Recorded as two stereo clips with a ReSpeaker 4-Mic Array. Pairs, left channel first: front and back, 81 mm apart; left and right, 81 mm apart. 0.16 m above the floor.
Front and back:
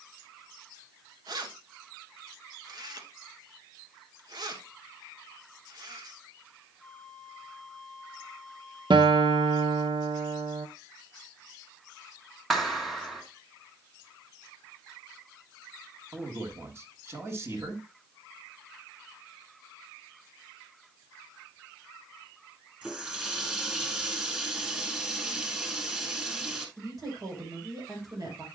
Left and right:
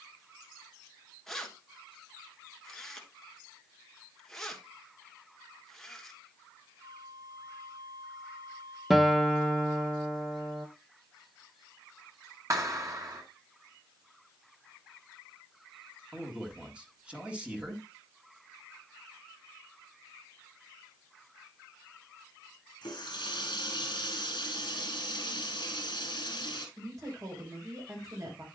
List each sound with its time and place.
1.3 s keys jangling: 170° left, 1.5 m
6.8 s a flute: 80° right, 3.5 m
8.9 s a guitar: straight behind, 0.9 m
12.5 s a clap: 90° right, 1.7 m
16.1 s a man speaking: 160° right, 1.9 m
22.8 s a running tap: 105° left, 3.5 m
26.8 s a woman speaking: 135° right, 4.5 m